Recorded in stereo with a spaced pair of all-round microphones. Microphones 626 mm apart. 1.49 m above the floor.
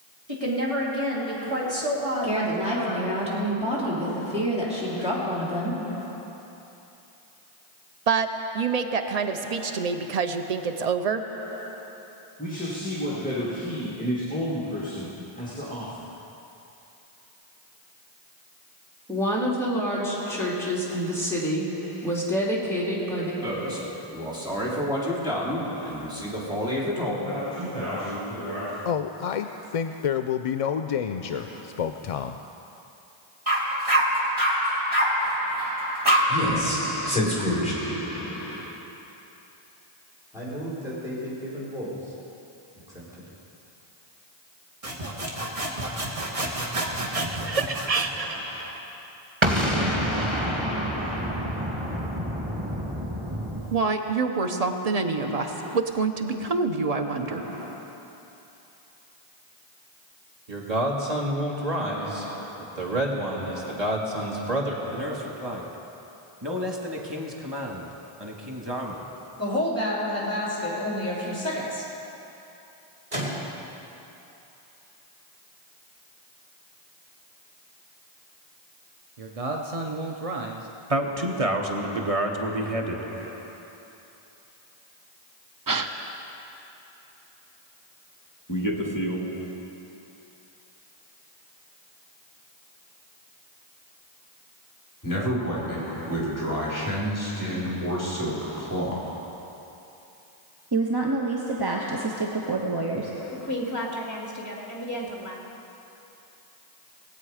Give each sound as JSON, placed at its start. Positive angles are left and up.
{"t": 0.3, "sound": "a woman speaking", "side_deg": -60, "distance_m": 3.0}
{"t": 2.2, "sound": "a woman speaking", "side_deg": -10, "distance_m": 3.0}
{"t": 8.1, "sound": "a woman speaking", "side_deg": -80, "distance_m": 0.7}
{"t": 12.4, "sound": "a man speaking", "side_deg": 15, "distance_m": 1.9}
{"t": 19.1, "sound": "a woman speaking", "side_deg": 5, "distance_m": 3.0}
{"t": 23.4, "sound": "a man speaking", "side_deg": -5, "distance_m": 3.0}
{"t": 27.2, "sound": "a man speaking", "side_deg": 40, "distance_m": 5.0}
{"t": 28.9, "sound": "a man speaking", "side_deg": 70, "distance_m": 0.5}
{"t": 33.5, "sound": "a dog barking", "side_deg": -60, "distance_m": 3.5}
{"t": 36.3, "sound": "a man speaking", "side_deg": 10, "distance_m": 4.5}
{"t": 40.3, "sound": "a man speaking", "side_deg": -5, "distance_m": 4.0}
{"t": 44.8, "sound": "sawing", "side_deg": -65, "distance_m": 1.6}
{"t": 47.1, "sound": "laughter", "side_deg": -70, "distance_m": 0.8}
{"t": 49.4, "sound": "an explosion", "side_deg": -45, "distance_m": 2.5}
{"t": 53.7, "sound": "a woman speaking", "side_deg": -75, "distance_m": 1.0}
{"t": 60.5, "sound": "a man speaking", "side_deg": -80, "distance_m": 2.5}
{"t": 64.9, "sound": "a man speaking", "side_deg": -40, "distance_m": 1.7}
{"t": 69.4, "sound": "a woman speaking", "side_deg": 25, "distance_m": 3.5}
{"t": 73.1, "sound": "a microwave", "side_deg": -60, "distance_m": 2.5}
{"t": 79.2, "sound": "a man speaking", "side_deg": -65, "distance_m": 0.9}
{"t": 80.9, "sound": "a man speaking", "side_deg": -65, "distance_m": 1.2}
{"t": 85.7, "sound": "a gasp", "side_deg": -35, "distance_m": 0.5}
{"t": 88.5, "sound": "a man speaking", "side_deg": 30, "distance_m": 1.6}
{"t": 95.0, "sound": "a man speaking", "side_deg": 30, "distance_m": 4.0}
{"t": 100.7, "sound": "a woman speaking", "side_deg": -40, "distance_m": 0.8}
{"t": 103.3, "sound": "a woman speaking", "side_deg": 25, "distance_m": 2.5}